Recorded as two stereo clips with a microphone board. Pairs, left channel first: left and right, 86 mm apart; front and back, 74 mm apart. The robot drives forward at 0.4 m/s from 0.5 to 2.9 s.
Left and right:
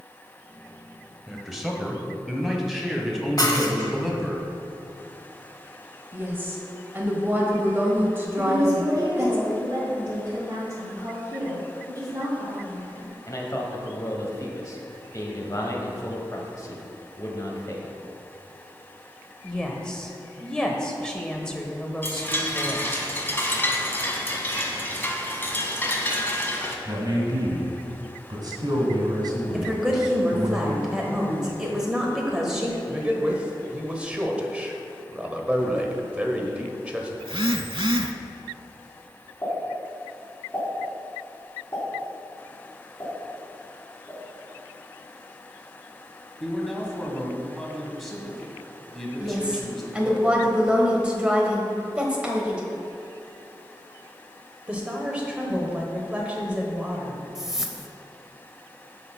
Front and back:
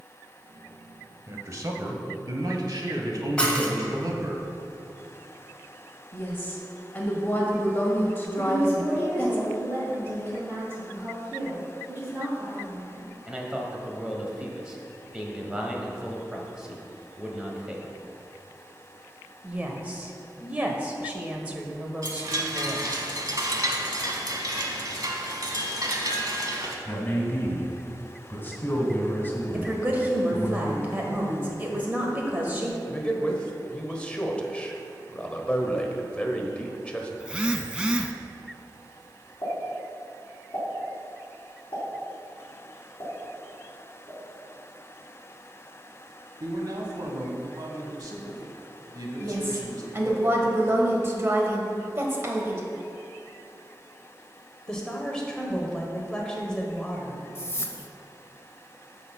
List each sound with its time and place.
1.3 s a man speaking: 175° right, 1.1 m
3.4 s dishes clattering: 70° left, 1.2 m
6.1 s a woman speaking: 40° right, 1.5 m
8.4 s a woman speaking: 130° right, 2 m
13.3 s a man speaking: 105° left, 1.5 m
19.4 s a woman speaking: 155° left, 0.9 m
22.0 s a chime: 155° left, 1.1 m
26.9 s a man speaking: 60° right, 2 m
29.5 s a woman speaking: 160° right, 1.3 m
32.9 s a man speaking: 45° right, 0.9 m
37.2 s a phone buzzing: 105° right, 0.6 m
39.4 s a pop: 35° left, 3 m
46.4 s a man speaking: straight behind, 1.6 m
49.2 s a woman speaking: 160° right, 1.3 m
54.7 s a woman speaking: 50° right, 1.2 m
57.4 s a whoosh: 5° right, 0.6 m